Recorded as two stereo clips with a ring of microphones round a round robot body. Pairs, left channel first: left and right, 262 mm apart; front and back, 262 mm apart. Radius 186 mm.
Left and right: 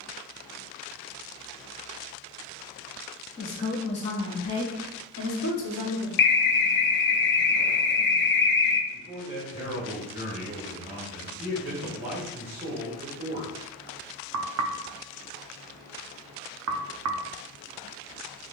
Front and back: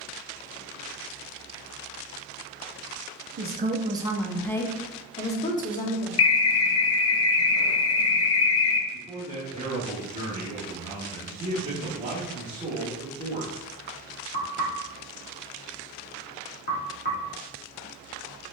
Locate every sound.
3.4 s a woman speaking: 155° left, 0.7 m; by 6.1 s 55° left, 1.5 m
6.2 s an alarm: 35° left, 0.6 m
8.9 s a man speaking: 135° right, 0.9 m
14.3 s knocking: 60° right, 0.6 m